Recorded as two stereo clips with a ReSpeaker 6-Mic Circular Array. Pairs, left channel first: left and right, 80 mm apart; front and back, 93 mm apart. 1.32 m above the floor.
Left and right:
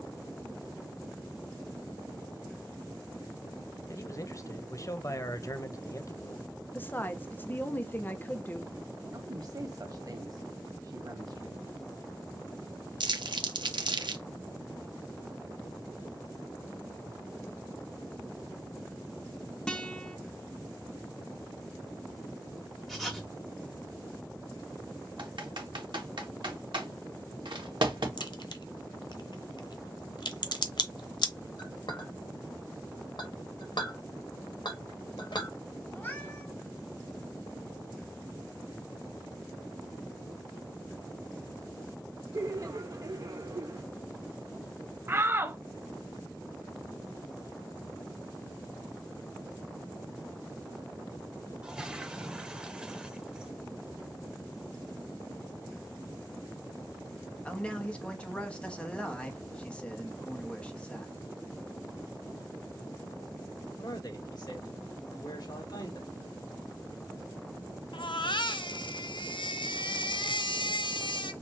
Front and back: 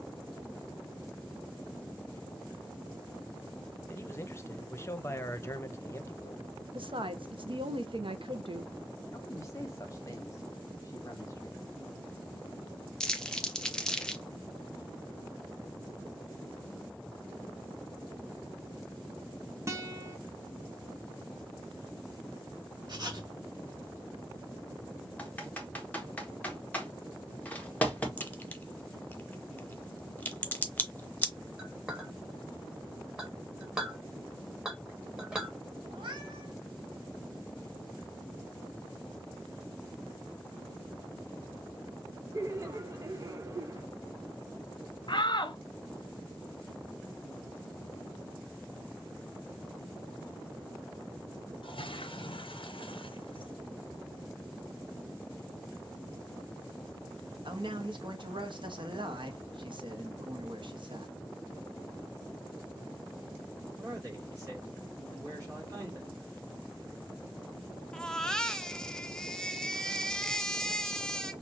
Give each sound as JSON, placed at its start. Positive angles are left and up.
{"t": 3.9, "sound": "a man speaking", "azimuth_deg": 55, "distance_m": 0.7}
{"t": 6.7, "sound": "a woman speaking", "azimuth_deg": 155, "distance_m": 0.7}
{"t": 9.1, "sound": "a man speaking", "azimuth_deg": -55, "distance_m": 1.4}
{"t": 13.0, "sound": "crumpling", "azimuth_deg": -80, "distance_m": 0.7}
{"t": 19.7, "sound": "a guitar", "azimuth_deg": 165, "distance_m": 0.8}
{"t": 22.9, "sound": "writing", "azimuth_deg": 180, "distance_m": 1.4}
{"t": 25.2, "sound": "typing on a keyboard", "azimuth_deg": -75, "distance_m": 1.1}
{"t": 28.2, "sound": "a crack", "azimuth_deg": 70, "distance_m": 0.8}
{"t": 31.6, "sound": "a clink", "azimuth_deg": 100, "distance_m": 1.4}
{"t": 35.9, "sound": "a cat meowing", "azimuth_deg": 155, "distance_m": 1.8}
{"t": 42.3, "sound": "laughter", "azimuth_deg": -130, "distance_m": 0.6}
{"t": 45.1, "sound": "a shout", "azimuth_deg": -30, "distance_m": 0.8}
{"t": 51.6, "sound": "a toilet flushing", "azimuth_deg": -10, "distance_m": 0.6}
{"t": 57.5, "sound": "a man speaking", "azimuth_deg": 165, "distance_m": 1.0}
{"t": 63.8, "sound": "a man speaking", "azimuth_deg": 125, "distance_m": 2.5}
{"t": 67.9, "sound": "a baby crying", "azimuth_deg": 85, "distance_m": 0.5}